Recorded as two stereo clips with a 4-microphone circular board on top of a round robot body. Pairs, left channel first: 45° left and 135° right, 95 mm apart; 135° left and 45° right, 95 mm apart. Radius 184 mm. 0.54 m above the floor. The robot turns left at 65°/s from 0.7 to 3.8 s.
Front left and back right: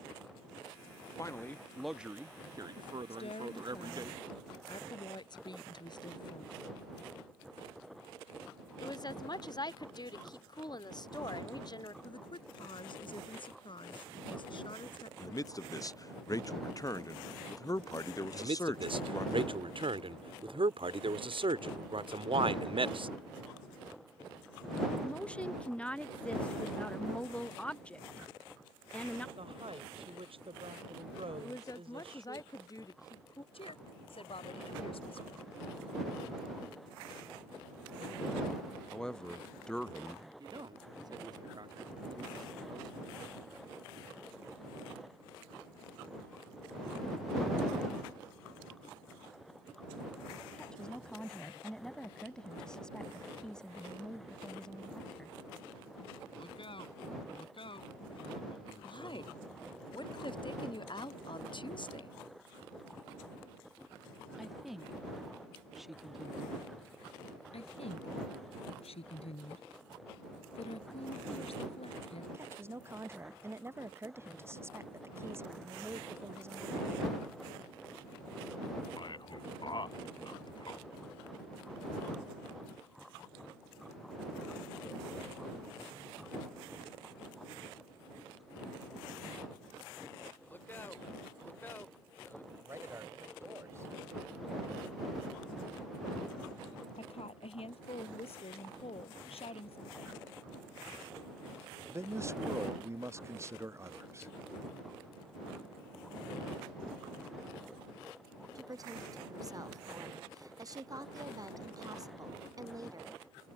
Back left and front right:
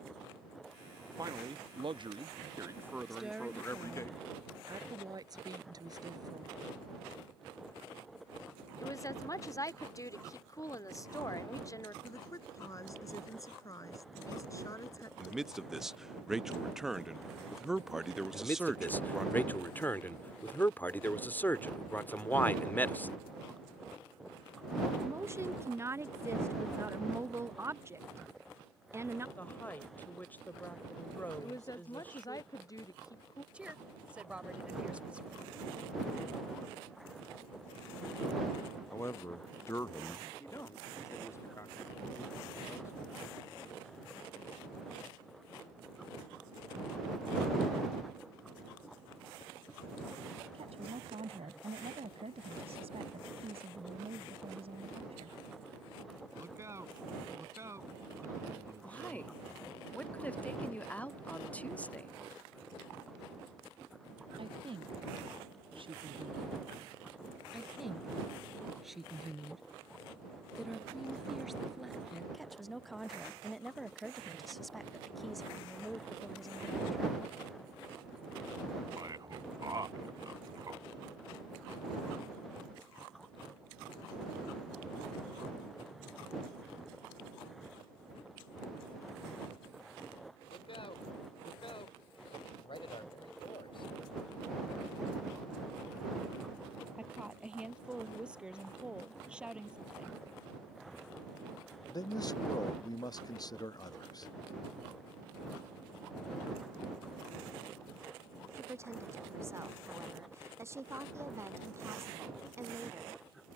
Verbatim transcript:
Finally, luxury carried further and further every day. At the whites beat into his dead form. It was as much as I could do to keep cool in the store, and we generally... With a quick pause, as if in surprise, as the shot attack... In the midst of this, Rachel returned, and with her party there was a surgeon. In the midst of this, Rachel returned, and with her party there was a surgeon who brought some wine and medicine. Motion cannot exist without a mobile object. And enough the height to which the bracket rose. It was as much as I could do to keep cool. Here, said Robert. However, Durham. You don't, said Mister Cochran. He looked onto it, and it never occurred to him to suspect that the keys had been removed before his own capture. Look out! Look out! What could have taken you out on Tuesday? I think, she continued, I think, she continued, that our plan first reflected. The catch was no contract, and it never occurred to him to suspect that the keys had been removed before his own capture. I hope not. And cold, shouting something. In this world, we must consider others. She pretended to herself, however, that she thought the event impossible, and later,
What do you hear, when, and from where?
1.2 s a man speaking: straight ahead; by 4.1 s 170° right
3.1 s a woman speaking: 50° left; by 6.6 s 5° left
8.8 s a woman speaking: 80° left
12.0 s a woman speaking: 80° left
15.2 s a man speaking: 35° left
18.3 s a man speaking: 155° right
25.0 s a woman speaking: 20° right
29.4 s a woman speaking: 155° right
31.4 s a woman speaking: 90° left
33.5 s a woman speaking: 30° left
38.9 s a man speaking: 120° left
40.4 s a man speaking: 170° right
50.5 s a woman speaking: 40° right
56.3 s a man speaking: 15° left
58.8 s a woman speaking: 60° left
64.4 s a woman speaking: 50° right
67.5 s a woman speaking: 40° left
72.3 s a woman speaking: 135° right
79.0 s a man speaking: 5° left
90.5 s a man speaking: 115° left
92.6 s a man speaking: 165° left
97.0 s a woman speaking: 35° left
101.9 s a man speaking: 170° left
108.5 s a woman speaking: 100° right